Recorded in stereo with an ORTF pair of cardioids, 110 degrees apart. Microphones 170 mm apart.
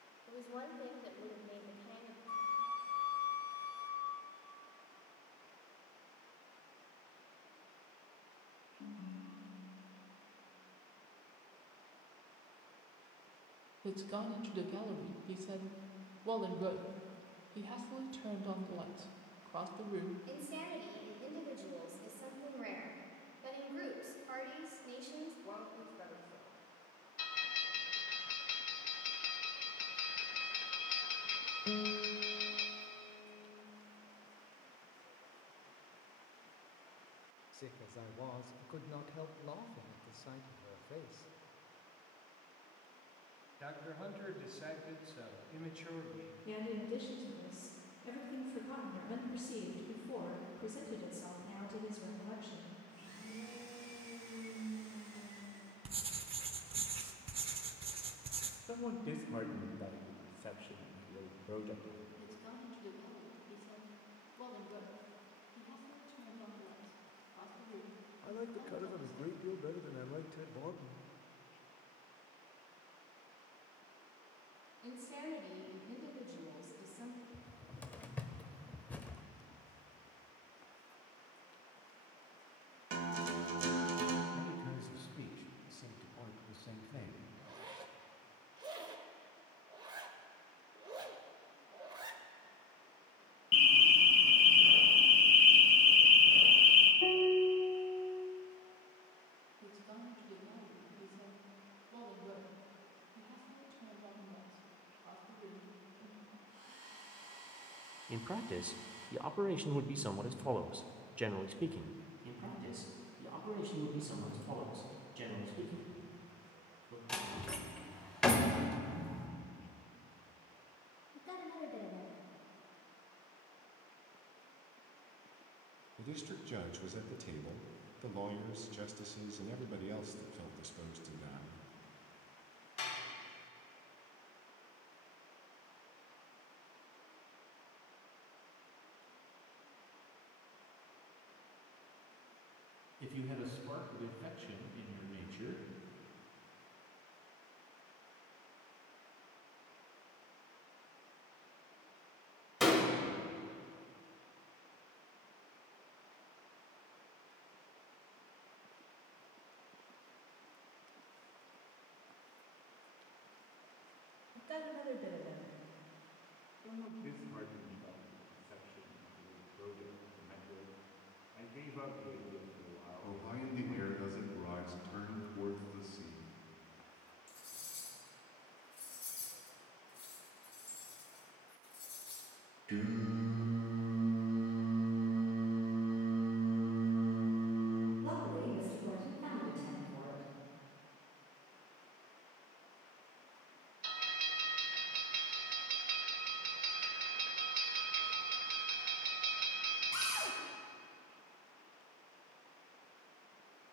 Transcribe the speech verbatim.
There was one thing that would have made the pang of It's gone into the gallery, he said. Well and good. He hastily turned on the lights, crossed the room. Insanity in individuals is something rare, but in groups, parties, nations won't be thrown for. Sick as I was, I could not help laughing at the sight of her face. Doctor Hunter dissected some immature being. And in addition to this, everything forgotten or unperceived before presented itself now to his recollection. Somewhat disheartened by the reception of the project. It's gone into the gallery, he said. Well and good. He has not turned on the lights. Across the room. I like the cut of him a great deal better than I like Ted Barton. Insanity in individuals is something. Many kinds of speech seem to point to the same thing. It's gone into the gallery, he said. Well and good. He has not turned on the lights. In practice, the operation would be somewhat as follows, generally speaking. In practice, the operation would be somewhat as follows, generally speaking. We've got another bit of it. The district judge was at the table, the lawyers, justices, and everybody else that felt disposed to that. If you had a spark of affection in your nature, I've got another bit of it. Somewhat disheartened by the perception of the project of the method, I gave up the idea for a while. Oh, high in the air does it rise, turning towards the sea. Luckily, Mister Gordon found a tent for it.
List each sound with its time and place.
0.3 s a woman speaking: 30° left, 1.6 m
2.3 s a flute: 35° left, 3.5 m
8.8 s a ringtone: 70° left, 4 m
13.8 s a woman speaking: 30° right, 0.9 m
20.3 s a woman speaking: 65° right, 1.9 m
25.4 s a woman speaking: 20° left, 1.4 m
27.2 s a bell: 55° left, 1.0 m
31.7 s a guitar: 25° left, 0.5 m
37.5 s a man speaking: 60° left, 0.6 m
43.6 s a man speaking: 5° right, 1.6 m
46.5 s a woman speaking: 25° left, 3 m
52.9 s a blender: 45° right, 3 m
55.9 s writing: 35° right, 0.6 m
58.7 s a man speaking: 30° left, 1.2 m
62.2 s a woman speaking: 45° left, 3.5 m
68.2 s a man speaking: 50° left, 0.7 m
74.8 s a woman speaking: 20° right, 1.6 m
77.3 s a cupboard door: 10° left, 0.6 m
82.9 s a guitar: 55° right, 1.2 m
84.3 s a man speaking: 25° left, 1.2 m
87.4 s a zipper: 25° right, 0.7 m
93.5 s an alarm: 40° left, 1.4 m
97.0 s a piano: 45° left, 1.7 m
99.6 s a woman speaking: 60° right, 1.9 m
106.5 s a hair dryer: 50° right, 2.5 m
108.1 s a man speaking: 10° right, 0.6 m
112.2 s a man speaking: 60° right, 3 m
117.1 s a door slam: 5° left, 1.4 m
121.1 s a woman speaking: 25° left, 3.5 m
126.0 s a man speaking: 40° right, 0.9 m
132.8 s dishes clattering: 40° left, 3.5 m
143.0 s a man speaking: 35° right, 1.8 m
152.6 s a door slam: straight ahead, 1.9 m
164.3 s a woman speaking: 60° right, 1.4 m
166.6 s a man speaking: 5° left, 4 m
173.0 s a man speaking: 55° left, 2.5 m
177.3 s cutlery clinking: 35° left, 3 m
182.7 s singing: 60° right, 3 m
188.0 s a woman speaking: 70° right, 4 m
193.8 s a bell: 60° right, 1.1 m
199.9 s a cupboard door: 20° left, 1.8 m